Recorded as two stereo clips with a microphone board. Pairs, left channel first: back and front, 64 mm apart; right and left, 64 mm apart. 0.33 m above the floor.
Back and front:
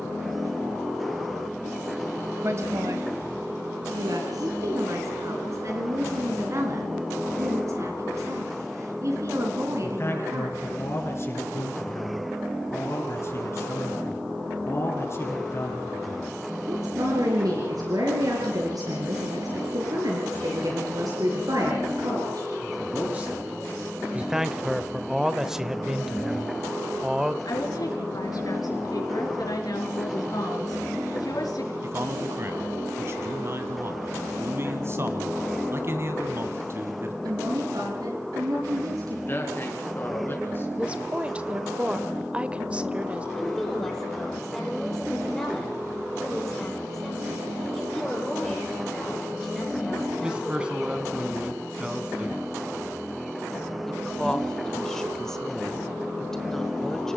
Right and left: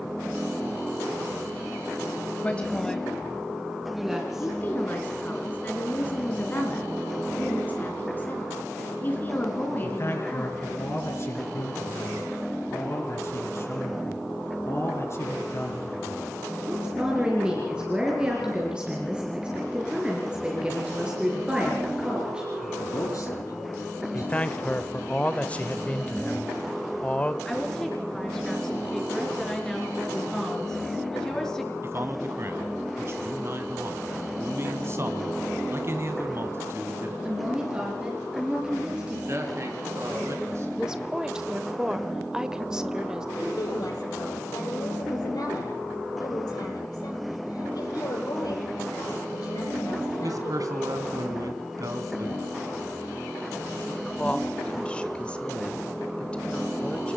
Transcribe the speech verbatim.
Much more. Yes. Nothing of my powers and amazing Isabella. And it's happened so. You feel a void in Thank your God heart. for all that you have been for me, all that you have shown me, all that you have done for me. What's bothering me is where we ought to go to spend this next time that's been given to us through the fire at college. The books. He thanked her for all that she had been to him, all. I will take the five scraps of paper that I now hold in palm. Yours to. He followed the crowd, which drew nigh the water, gloomy and solemn, like any other multitude. And more he thought it, the more convinced he became. That makes God a witness. This point, therefore, I considered as. Nothing of my powers and amazing Isabella. Miss Ursula, who fell asleep. He coughed and shook his head, but did not budge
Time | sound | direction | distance
2.4 | a woman speaking | 30° right | 1.5 m
4.4 | a woman speaking | 35° right | 4.5 m
9.8 | a man speaking | 135° right | 5.5 m
16.7 | a woman speaking | 15° left | 5 m
22.6 | a man speaking | 65° right | 6 m
24.1 | a man speaking | 70° right | 0.9 m
27.4 | a woman speaking | 175° right | 5 m
31.8 | a man speaking | 45° left | 2.5 m
37.2 | a woman speaking | 15° left | 7 m
39.3 | a man speaking | 130° left | 4.5 m
40.8 | a woman speaking | 25° left | 1.0 m
43.4 | a woman speaking | 90° right | 8 m
50.2 | a man speaking | 75° left | 2.5 m
53.9 | a woman speaking | 110° right | 0.9 m